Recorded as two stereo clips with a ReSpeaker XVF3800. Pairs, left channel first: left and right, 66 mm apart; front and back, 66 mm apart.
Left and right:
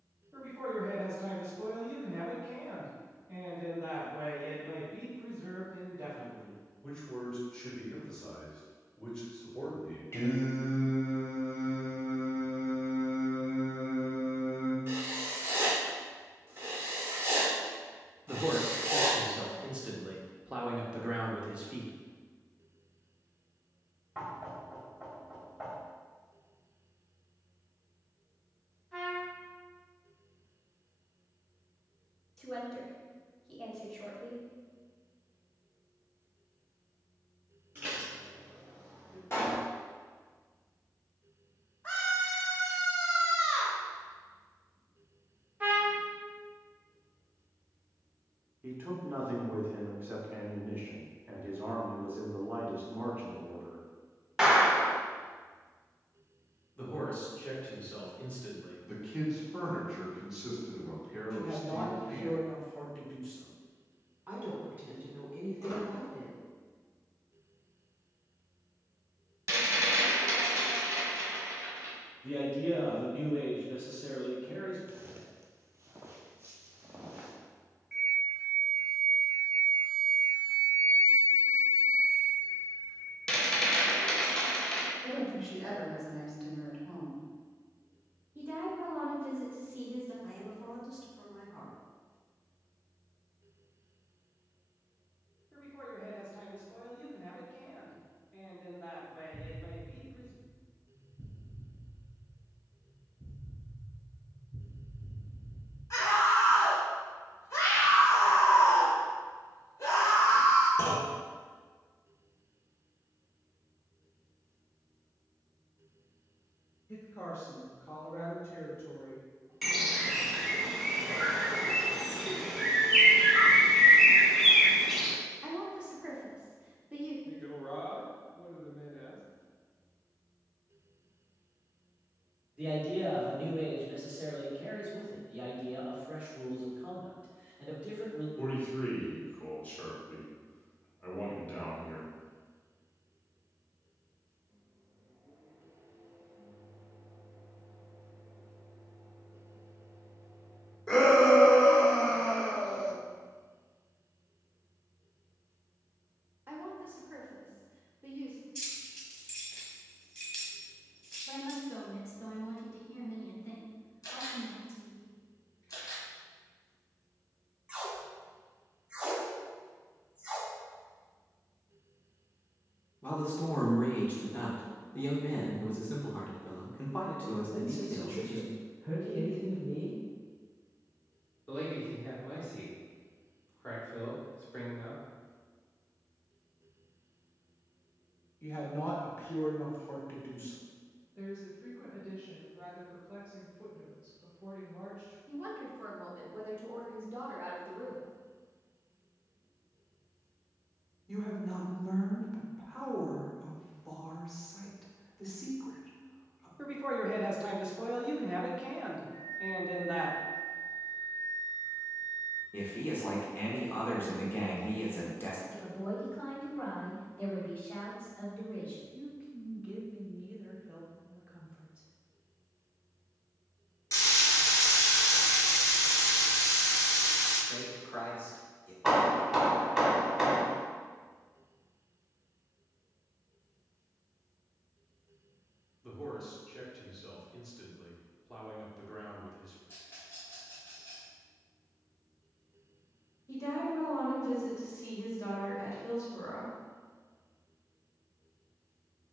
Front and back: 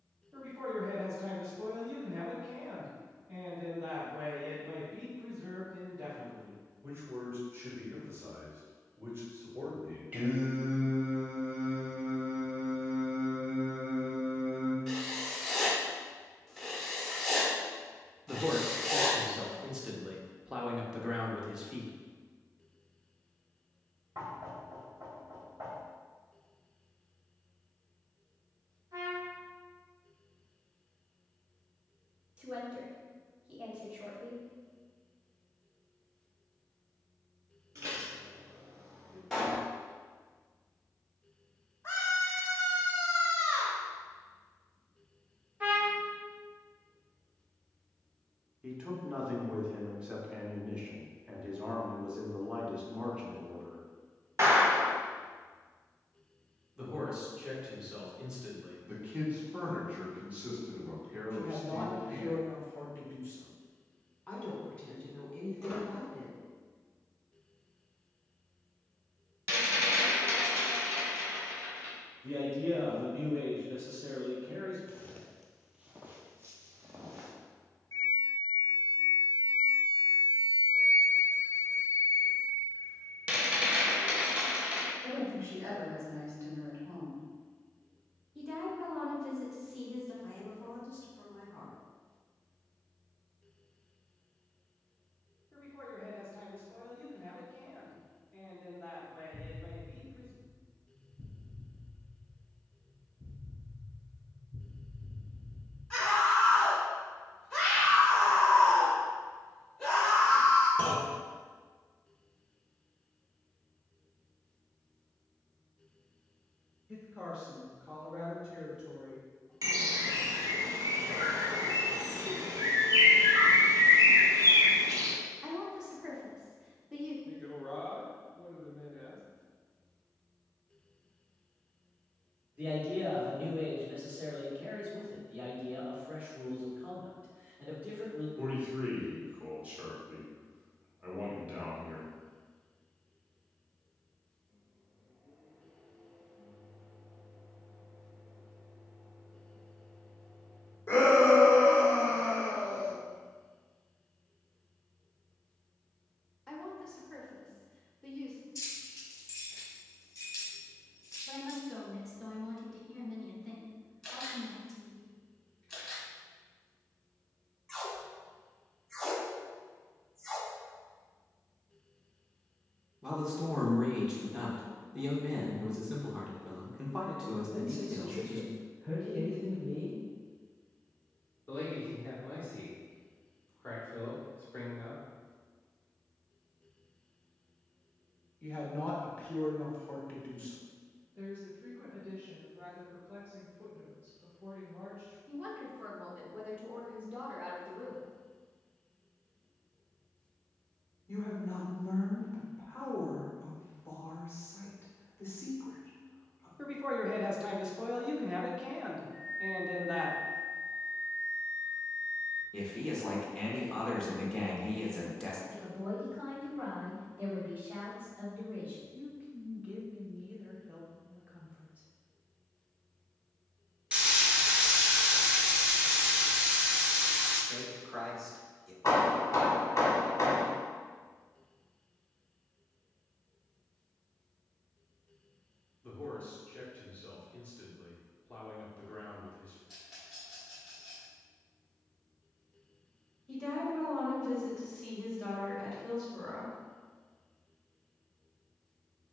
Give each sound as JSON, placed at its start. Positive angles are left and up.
{"t": 0.3, "sound": "a man speaking", "azimuth_deg": -145, "distance_m": 2.0}
{"t": 6.8, "sound": "a man speaking", "azimuth_deg": 165, "distance_m": 1.4}
{"t": 10.1, "sound": "singing", "azimuth_deg": 120, "distance_m": 1.3}
{"t": 14.9, "sound": "writing", "azimuth_deg": -90, "distance_m": 1.0}
{"t": 18.3, "sound": "a man speaking", "azimuth_deg": -125, "distance_m": 0.7}
{"t": 24.1, "sound": "knocking", "azimuth_deg": -175, "distance_m": 1.7}
{"t": 28.9, "sound": "a trumpet", "azimuth_deg": 175, "distance_m": 1.1}
{"t": 32.4, "sound": "a woman speaking", "azimuth_deg": 155, "distance_m": 0.9}
{"t": 37.8, "sound": "dishes clattering", "azimuth_deg": -145, "distance_m": 1.7}
{"t": 39.3, "sound": "a pop", "azimuth_deg": 85, "distance_m": 1.5}
{"t": 41.8, "sound": "a scream", "azimuth_deg": 35, "distance_m": 1.8}
{"t": 45.6, "sound": "a trumpet", "azimuth_deg": -130, "distance_m": 0.7}
{"t": 48.6, "sound": "a man speaking", "azimuth_deg": -115, "distance_m": 0.9}
{"t": 54.4, "sound": "a clap", "azimuth_deg": -165, "distance_m": 0.7}
{"t": 56.8, "sound": "a man speaking", "azimuth_deg": 120, "distance_m": 1.2}
{"t": 58.9, "sound": "a man speaking", "azimuth_deg": -160, "distance_m": 1.1}
{"t": 61.3, "sound": "a man speaking", "azimuth_deg": 10, "distance_m": 1.1}
{"t": 64.3, "sound": "a woman speaking", "azimuth_deg": -55, "distance_m": 1.3}
{"t": 65.6, "sound": "a squeak", "azimuth_deg": 75, "distance_m": 1.8}
{"t": 69.5, "sound": "a rattle", "azimuth_deg": -130, "distance_m": 1.5}
{"t": 72.2, "sound": "a man speaking", "azimuth_deg": -150, "distance_m": 1.5}
{"t": 74.9, "sound": "footsteps", "azimuth_deg": -40, "distance_m": 0.7}
{"t": 77.9, "sound": "a flute", "azimuth_deg": -5, "distance_m": 0.8}
{"t": 83.3, "sound": "a rattle", "azimuth_deg": 150, "distance_m": 0.9}
{"t": 85.0, "sound": "a woman speaking", "azimuth_deg": -170, "distance_m": 1.8}
{"t": 88.3, "sound": "a woman speaking", "azimuth_deg": -95, "distance_m": 1.3}
{"t": 90.2, "sound": "a woman speaking", "azimuth_deg": 0, "distance_m": 1.4}
{"t": 95.5, "sound": "a man speaking", "azimuth_deg": 50, "distance_m": 1.6}
{"t": 99.3, "sound": "an explosion", "azimuth_deg": -150, "distance_m": 1.6}
{"t": 105.9, "sound": "a scream", "azimuth_deg": 75, "distance_m": 2.0}
{"t": 110.8, "sound": "a clunk", "azimuth_deg": 60, "distance_m": 0.7}
{"t": 116.9, "sound": "a woman speaking", "azimuth_deg": 110, "distance_m": 0.9}
{"t": 119.6, "sound": "a bird", "azimuth_deg": 180, "distance_m": 0.7}
{"t": 125.4, "sound": "a woman speaking", "azimuth_deg": -125, "distance_m": 0.9}
{"t": 127.2, "sound": "a woman speaking", "azimuth_deg": 50, "distance_m": 0.7}
{"t": 132.6, "sound": "a man speaking", "azimuth_deg": -140, "distance_m": 1.4}
{"t": 138.4, "sound": "a man speaking", "azimuth_deg": 135, "distance_m": 1.1}
{"t": 144.5, "sound": "a microwave", "azimuth_deg": -100, "distance_m": 0.8}
{"t": 150.9, "sound": "a shout", "azimuth_deg": 15, "distance_m": 1.0}
{"t": 156.5, "sound": "a woman speaking", "azimuth_deg": -75, "distance_m": 0.9}
{"t": 158.6, "sound": "keys jangling", "azimuth_deg": 15, "distance_m": 1.4}
{"t": 161.3, "sound": "a woman speaking", "azimuth_deg": 90, "distance_m": 1.2}
{"t": 164.0, "sound": "a camera shutter", "azimuth_deg": 80, "distance_m": 1.9}
{"t": 167.7, "sound": "tape being pulled", "azimuth_deg": -70, "distance_m": 0.7}
{"t": 173.0, "sound": "a man speaking", "azimuth_deg": 110, "distance_m": 0.7}
{"t": 177.5, "sound": "a man speaking", "azimuth_deg": -100, "distance_m": 1.3}
{"t": 181.5, "sound": "a man speaking", "azimuth_deg": 40, "distance_m": 1.5}
{"t": 188.4, "sound": "a man speaking", "azimuth_deg": 55, "distance_m": 1.0}
{"t": 191.2, "sound": "a woman speaking", "azimuth_deg": -150, "distance_m": 1.1}
{"t": 195.3, "sound": "a woman speaking", "azimuth_deg": -125, "distance_m": 1.0}
{"t": 201.1, "sound": "a woman speaking", "azimuth_deg": 5, "distance_m": 1.1}
{"t": 206.6, "sound": "a man speaking", "azimuth_deg": -130, "distance_m": 0.7}
{"t": 209.1, "sound": "a flute", "azimuth_deg": 85, "distance_m": 1.6}
{"t": 212.5, "sound": "a man speaking", "azimuth_deg": 75, "distance_m": 0.9}
{"t": 215.5, "sound": "a woman speaking", "azimuth_deg": 140, "distance_m": 1.5}
{"t": 218.9, "sound": "a woman speaking", "azimuth_deg": -140, "distance_m": 0.9}
{"t": 223.9, "sound": "frying", "azimuth_deg": 110, "distance_m": 1.1}
{"t": 227.5, "sound": "a man speaking", "azimuth_deg": 90, "distance_m": 0.9}
{"t": 228.8, "sound": "hammering", "azimuth_deg": -5, "distance_m": 1.1}
{"t": 235.8, "sound": "a man speaking", "azimuth_deg": 10, "distance_m": 1.0}
{"t": 239.7, "sound": "a rattle", "azimuth_deg": 90, "distance_m": 1.6}
{"t": 243.3, "sound": "a woman speaking", "azimuth_deg": 80, "distance_m": 1.6}